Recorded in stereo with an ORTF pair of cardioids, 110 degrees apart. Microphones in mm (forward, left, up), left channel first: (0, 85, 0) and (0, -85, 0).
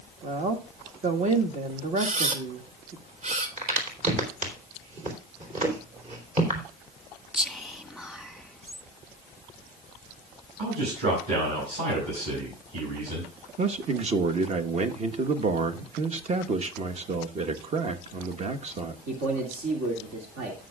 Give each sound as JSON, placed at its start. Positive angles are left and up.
{"t": 0.2, "sound": "a woman speaking", "azimuth_deg": -45, "distance_m": 1.6}
{"t": 2.0, "sound": "a camera shutter", "azimuth_deg": -40, "distance_m": 2.0}
{"t": 3.6, "sound": "a crack", "azimuth_deg": -45, "distance_m": 3.5}
{"t": 7.3, "sound": "whispering", "azimuth_deg": 0, "distance_m": 1.3}
{"t": 10.6, "sound": "a man speaking", "azimuth_deg": -45, "distance_m": 7.0}
{"t": 13.6, "sound": "a man speaking", "azimuth_deg": -45, "distance_m": 1.2}
{"t": 19.1, "sound": "a man speaking", "azimuth_deg": -70, "distance_m": 2.0}